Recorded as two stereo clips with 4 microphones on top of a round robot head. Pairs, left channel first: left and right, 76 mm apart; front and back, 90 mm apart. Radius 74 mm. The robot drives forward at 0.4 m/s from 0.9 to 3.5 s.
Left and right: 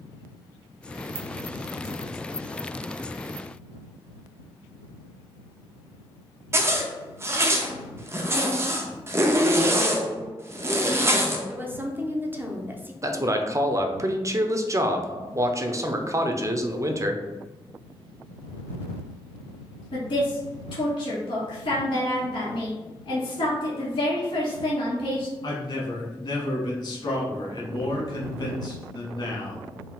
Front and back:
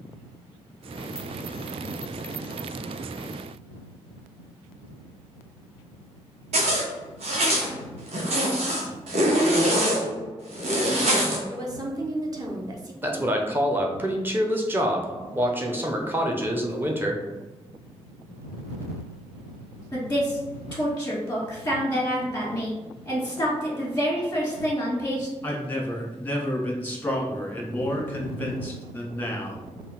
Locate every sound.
1.1 s a ringtone: 85° right, 0.6 m
6.5 s a zipper: 150° right, 0.6 m
11.5 s a woman speaking: 150° right, 0.9 m
13.0 s a man speaking: 120° right, 0.6 m
19.9 s a woman speaking: 70° left, 1.3 m
25.4 s a man speaking: 70° left, 1.2 m